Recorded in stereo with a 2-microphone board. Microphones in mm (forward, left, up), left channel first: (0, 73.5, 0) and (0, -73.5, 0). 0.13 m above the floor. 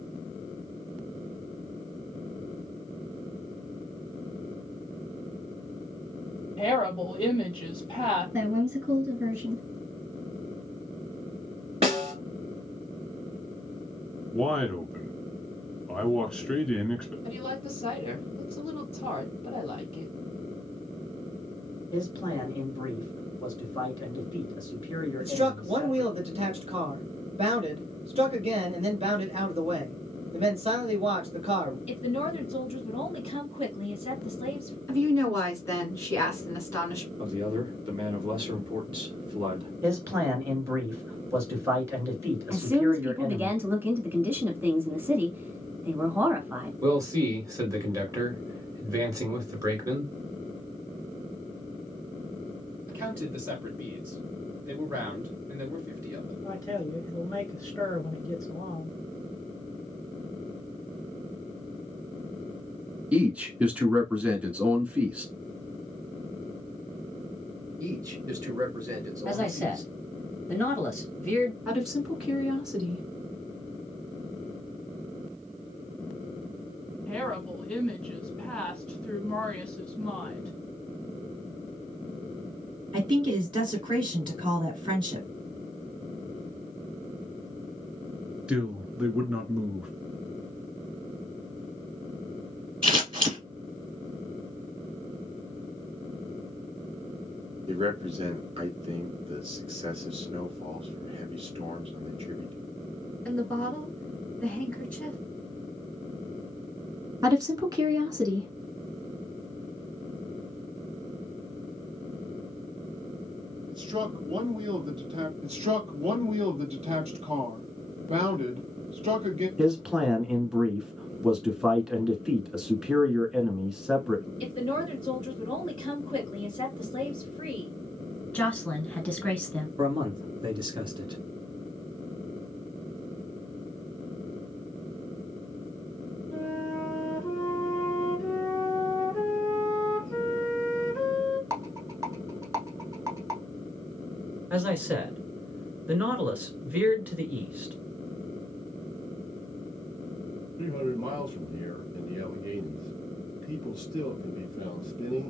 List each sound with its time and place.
6.6 s a woman speaking: 35° left (ahead or behind), 2.0 m
8.3 s a woman speaking: 15° right (ahead or behind), 2 m
11.8 s a snare drum: 40° right (ahead or behind), 1.8 m
14.3 s a man speaking: 5° left (ahead or behind), 1.3 m
17.2 s a woman speaking: 40° left (ahead or behind), 2 m
21.9 s a man speaking: 30° left (ahead or behind), 2 m
25.2 s a man speaking: 45° right (ahead or behind), 1.6 m
31.9 s a woman speaking: 40° left (ahead or behind), 1.4 m
34.9 s a woman speaking: 20° left (ahead or behind), 1.6 m
37.2 s a man speaking: 35° right (ahead or behind), 1.8 m
39.8 s a man speaking: 20° right (ahead or behind), 2.0 m
42.5 s a woman speaking: 15° right (ahead or behind), 1.1 m
46.8 s a man speaking: 25° right (ahead or behind), 1.9 m
52.9 s a man speaking: 15° right (ahead or behind), 1.8 m
56.4 s a man speaking: 20° left (ahead or behind), 2 m
63.1 s a man speaking: 10° right (ahead or behind), 1.1 m
67.8 s a man speaking: 25° right (ahead or behind), 1.7 m
69.2 s a man speaking: 20° left (ahead or behind), 2 m
71.7 s a woman speaking: 5° right (ahead or behind), 1.6 m
77.1 s a woman speaking: 5° left (ahead or behind), 1.4 m
82.9 s a woman speaking: 30° right (ahead or behind), 2 m
88.5 s a man speaking: 5° right (ahead or behind), 1.3 m
92.8 s scissors: 30° right (ahead or behind), 2 m
97.7 s a man speaking: 40° right (ahead or behind), 1.6 m
103.2 s a woman speaking: 10° left (ahead or behind), 2.5 m
107.2 s a woman speaking: 25° right (ahead or behind), 1.1 m
113.7 s a man speaking: 35° right (ahead or behind), 1.4 m
115.4 s a man speaking: 45° right (ahead or behind), 1.5 m
119.6 s a man speaking: 5° right (ahead or behind), 1.2 m
124.4 s a woman speaking: 35° left (ahead or behind), 2 m
128.3 s a woman speaking: 10° left (ahead or behind), 1.2 m
129.8 s a man speaking: 30° right (ahead or behind), 1.2 m
136.3 s a flute: 10° left (ahead or behind), 1.5 m
141.5 s a rattle: 20° right (ahead or behind), 0.8 m
144.5 s a man speaking: 10° right (ahead or behind), 1.3 m
150.6 s a man speaking: 30° left (ahead or behind), 1.9 m